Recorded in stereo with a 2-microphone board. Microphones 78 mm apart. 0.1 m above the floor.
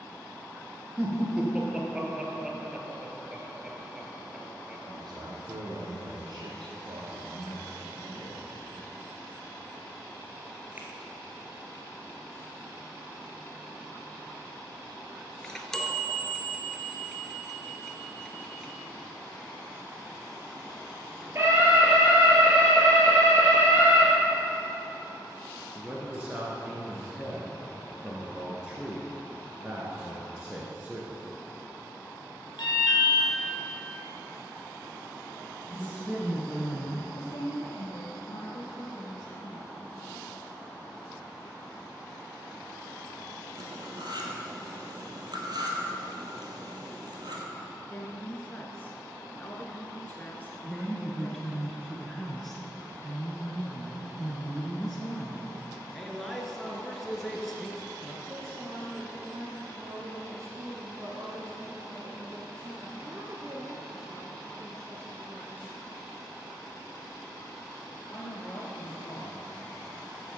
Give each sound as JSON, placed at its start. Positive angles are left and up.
{"t": 1.0, "sound": "laughter", "side_deg": -10, "distance_m": 2.0}
{"t": 4.9, "sound": "a man speaking", "side_deg": -70, "distance_m": 3.5}
{"t": 10.8, "sound": "a finger snap", "side_deg": -20, "distance_m": 2.0}
{"t": 15.4, "sound": "a chime", "side_deg": 5, "distance_m": 0.8}
{"t": 21.4, "sound": "a scream", "side_deg": -40, "distance_m": 1.8}
{"t": 25.8, "sound": "a man speaking", "side_deg": -15, "distance_m": 1.6}
{"t": 32.6, "sound": "an alarm", "side_deg": 65, "distance_m": 3.0}
{"t": 35.7, "sound": "a woman speaking", "side_deg": 15, "distance_m": 4.0}
{"t": 37.2, "sound": "a woman speaking", "side_deg": 55, "distance_m": 3.0}
{"t": 43.6, "sound": "cutlery clinking", "side_deg": -60, "distance_m": 1.6}
{"t": 47.9, "sound": "a woman speaking", "side_deg": 25, "distance_m": 1.1}
{"t": 50.6, "sound": "a woman speaking", "side_deg": 5, "distance_m": 1.2}
{"t": 56.0, "sound": "a man speaking", "side_deg": 5, "distance_m": 1.5}
{"t": 58.3, "sound": "a woman speaking", "side_deg": -40, "distance_m": 3.5}
{"t": 63.0, "sound": "a woman speaking", "side_deg": -35, "distance_m": 1.3}
{"t": 68.0, "sound": "a man speaking", "side_deg": 35, "distance_m": 4.5}